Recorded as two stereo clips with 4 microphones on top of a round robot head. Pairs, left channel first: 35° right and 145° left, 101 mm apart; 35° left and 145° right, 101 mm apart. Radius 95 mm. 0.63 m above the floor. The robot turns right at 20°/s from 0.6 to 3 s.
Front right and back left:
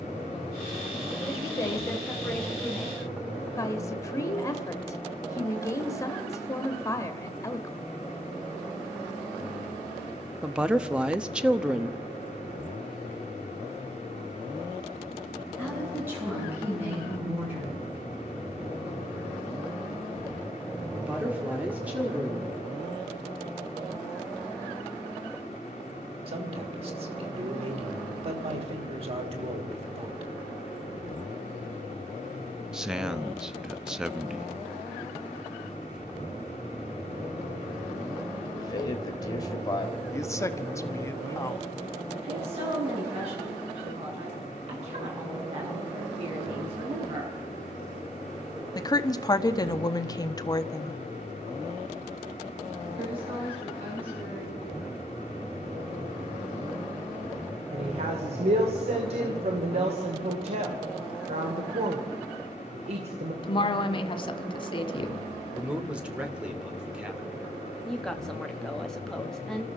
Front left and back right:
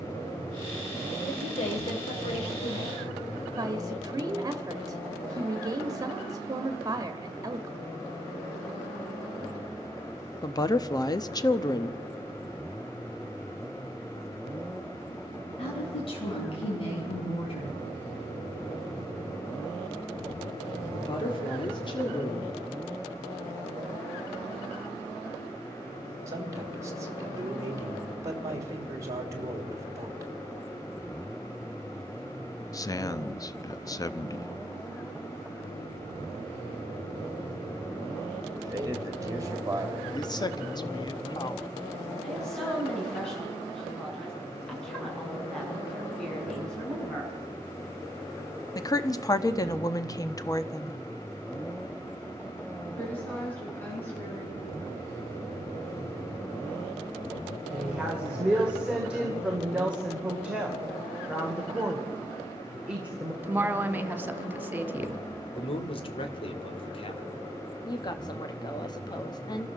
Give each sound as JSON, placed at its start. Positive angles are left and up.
{"t": 1.2, "sound": "a woman speaking", "azimuth_deg": 15, "distance_m": 4.0}
{"t": 3.6, "sound": "a woman speaking", "azimuth_deg": -90, "distance_m": 1.3}
{"t": 10.4, "sound": "a woman speaking", "azimuth_deg": 65, "distance_m": 1.0}
{"t": 15.6, "sound": "a woman speaking", "azimuth_deg": 70, "distance_m": 7.5}
{"t": 20.9, "sound": "a woman speaking", "azimuth_deg": 70, "distance_m": 2.5}
{"t": 26.3, "sound": "a man speaking", "azimuth_deg": 160, "distance_m": 3.0}
{"t": 32.7, "sound": "a man speaking", "azimuth_deg": 60, "distance_m": 0.6}
{"t": 38.5, "sound": "a man speaking", "azimuth_deg": -75, "distance_m": 1.4}
{"t": 40.1, "sound": "a man speaking", "azimuth_deg": 10, "distance_m": 1.2}
{"t": 42.2, "sound": "a woman speaking", "azimuth_deg": 120, "distance_m": 7.0}
{"t": 48.8, "sound": "a woman speaking", "azimuth_deg": -5, "distance_m": 1.1}
{"t": 52.9, "sound": "a woman speaking", "azimuth_deg": 110, "distance_m": 8.5}
{"t": 57.7, "sound": "a woman speaking", "azimuth_deg": 135, "distance_m": 2.5}
{"t": 63.4, "sound": "a woman speaking", "azimuth_deg": -70, "distance_m": 1.6}
{"t": 65.5, "sound": "a man speaking", "azimuth_deg": 65, "distance_m": 2.0}
{"t": 67.8, "sound": "a woman speaking", "azimuth_deg": 45, "distance_m": 1.3}